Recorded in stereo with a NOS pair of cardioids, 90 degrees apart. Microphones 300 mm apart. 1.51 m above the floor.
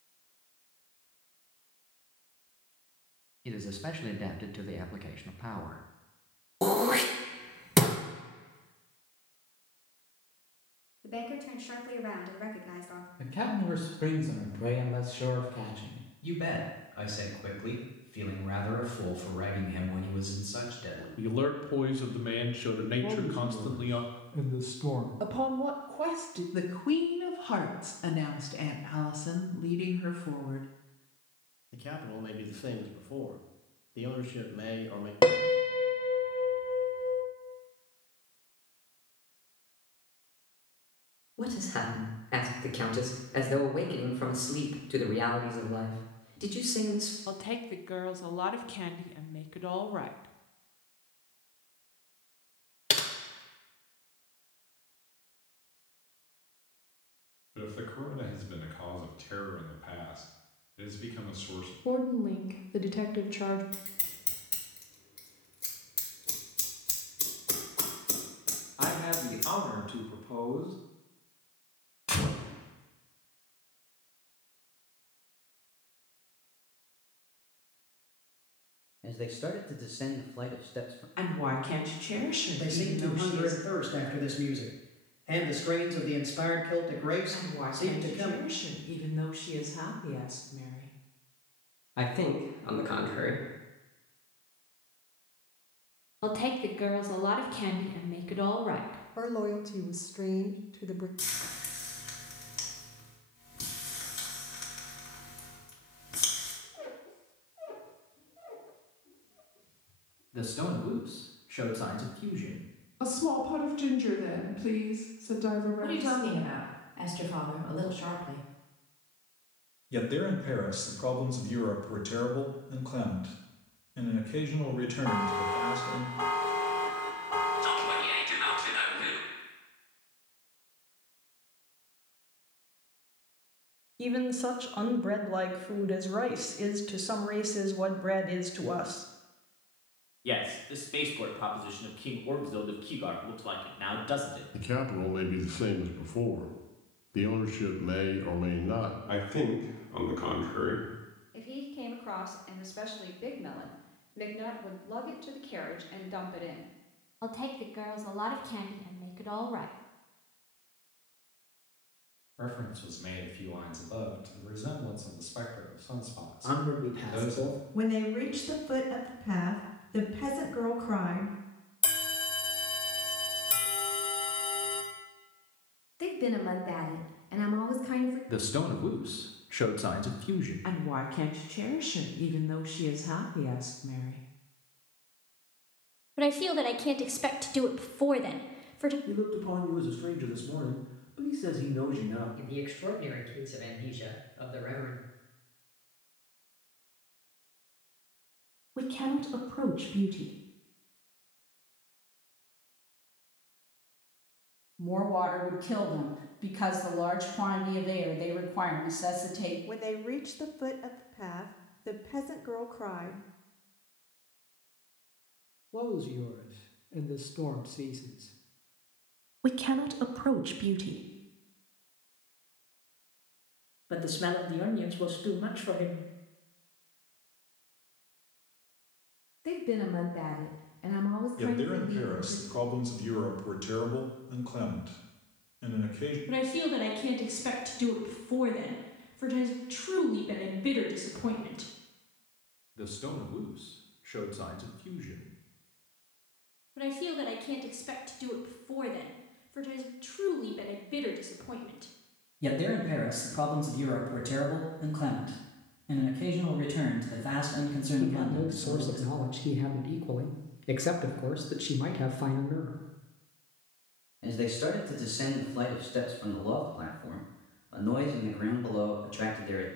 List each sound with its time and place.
3.5 s a man speaking: 5° left, 0.8 m
6.6 s throat clearing: straight ahead, 0.8 m
11.0 s a woman speaking: 55° left, 1.2 m
13.2 s a man speaking: 30° left, 0.9 m
16.2 s a man speaking: 50° left, 1.4 m
21.2 s a man speaking: 60° left, 0.9 m
23.0 s a man speaking: 10° left, 0.9 m
25.2 s a woman speaking: 20° right, 0.5 m
26.5 s a woman speaking: 60° left, 0.7 m
31.7 s a man speaking: 65° left, 0.9 m
35.2 s a piano: 15° left, 0.6 m
41.4 s a man speaking: 45° left, 1.3 m
47.3 s a woman speaking: 50° left, 0.5 m
52.9 s typing on a keyboard: 25° left, 0.6 m
57.5 s a man speaking: 70° left, 1.6 m
61.9 s a woman speaking: 30° left, 0.8 m
63.7 s scissors: 35° left, 1.3 m
68.8 s a man speaking: 60° left, 1.6 m
72.1 s a gunshot: 20° left, 1.4 m
79.0 s a man speaking: 5° left, 0.6 m
81.2 s a woman speaking: 65° left, 1.4 m
82.6 s a man speaking: 65° left, 1.6 m
87.3 s a woman speaking: 30° left, 1.0 m
92.0 s a man speaking: 70° left, 0.9 m
96.2 s a woman speaking: 30° left, 0.7 m
99.2 s a woman speaking: 10° left, 0.6 m
101.2 s frying: 70° left, 1.6 m
106.6 s a squeak: 65° left, 1.4 m
110.3 s a man speaking: 60° left, 1.2 m
113.0 s a woman speaking: 70° left, 1.5 m
115.8 s a woman speaking: 70° left, 1.7 m
119.9 s a man speaking: 40° left, 1.4 m
125.0 s a buzzer: 10° left, 0.7 m
127.6 s whispering: 60° left, 1.1 m
134.0 s a woman speaking: straight ahead, 0.7 m
140.2 s a man speaking: 65° left, 1.3 m
144.5 s a man speaking: 60° left, 0.7 m
149.1 s a man speaking: 60° left, 1.4 m
151.3 s a woman speaking: 40° left, 1.3 m
157.2 s a woman speaking: 10° left, 1.0 m
162.4 s a man speaking: 70° left, 1.6 m
166.4 s a man speaking: 35° left, 1.2 m
167.7 s a woman speaking: 20° left, 1.4 m
171.8 s a bell: 15° left, 1.0 m
176.0 s a woman speaking: 55° left, 0.9 m
178.3 s a man speaking: 45° left, 0.7 m
180.6 s a woman speaking: 65° left, 0.6 m
186.2 s a woman speaking: straight ahead, 0.6 m
189.1 s a man speaking: 45° left, 1.0 m
192.4 s a man speaking: 45° left, 1.4 m
198.8 s a woman speaking: 5° right, 0.8 m
204.8 s a woman speaking: 15° left, 1.1 m
209.7 s a woman speaking: 10° left, 0.5 m
215.7 s a man speaking: 30° left, 0.7 m
219.4 s a woman speaking: 50° right, 0.5 m
223.9 s a woman speaking: 45° left, 1.1 m
229.4 s a woman speaking: 65° left, 0.6 m
231.4 s a man speaking: 55° left, 1.2 m
236.3 s a woman speaking: 70° left, 1.5 m
242.8 s a man speaking: 40° left, 1.0 m
246.8 s a woman speaking: 45° left, 1.2 m
252.4 s a man speaking: 20° left, 1.2 m
258.0 s a man speaking: 40° left, 0.9 m
264.2 s a man speaking: 60° left, 1.5 m